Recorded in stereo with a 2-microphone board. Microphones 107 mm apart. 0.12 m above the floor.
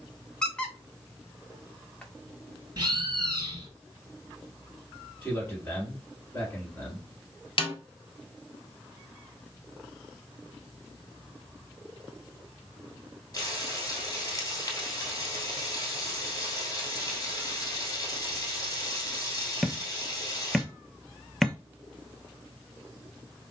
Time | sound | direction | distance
0.4 | a squeak | 10° left (ahead or behind) | 0.7 m
2.8 | a bird | 40° right (ahead or behind) | 1.1 m
5.2 | a man speaking | 20° left (ahead or behind) | 1.7 m
7.6 | a snare drum | 55° left (ahead or behind) | 0.8 m
13.3 | frying | 35° left (ahead or behind) | 1.4 m
19.6 | hammering | centre (ahead or behind) | 0.6 m